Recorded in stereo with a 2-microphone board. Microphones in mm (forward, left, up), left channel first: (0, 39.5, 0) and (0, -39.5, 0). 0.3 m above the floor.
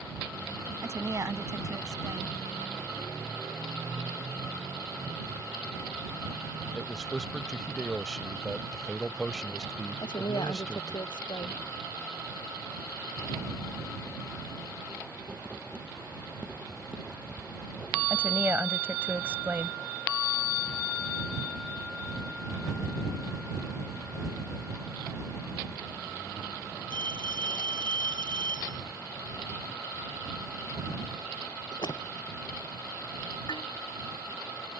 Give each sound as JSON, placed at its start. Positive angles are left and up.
{"t": 0.8, "sound": "a woman speaking", "side_deg": -40}
{"t": 6.7, "sound": "a man speaking", "side_deg": 0}
{"t": 10.0, "sound": "a woman speaking", "side_deg": 65}
{"t": 15.2, "sound": "writing", "side_deg": -15}
{"t": 18.1, "sound": "a woman speaking", "side_deg": -25}
{"t": 26.9, "sound": "a phone ringing", "side_deg": -75}
{"t": 31.7, "sound": "a splash", "side_deg": 65}
{"t": 33.5, "sound": "dishes clattering", "side_deg": 75}